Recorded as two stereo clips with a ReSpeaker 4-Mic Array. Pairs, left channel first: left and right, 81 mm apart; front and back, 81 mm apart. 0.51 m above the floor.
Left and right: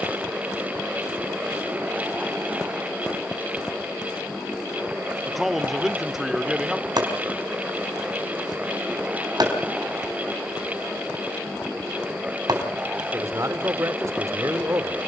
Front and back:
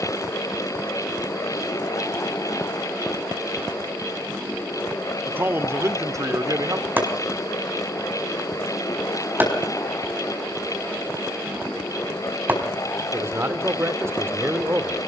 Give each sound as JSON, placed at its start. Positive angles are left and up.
{"t": 5.3, "sound": "a man speaking", "azimuth_deg": 180, "distance_m": 1.0}
{"t": 7.0, "sound": "chopping", "azimuth_deg": -115, "distance_m": 5.0}
{"t": 13.1, "sound": "a man speaking", "azimuth_deg": -130, "distance_m": 1.4}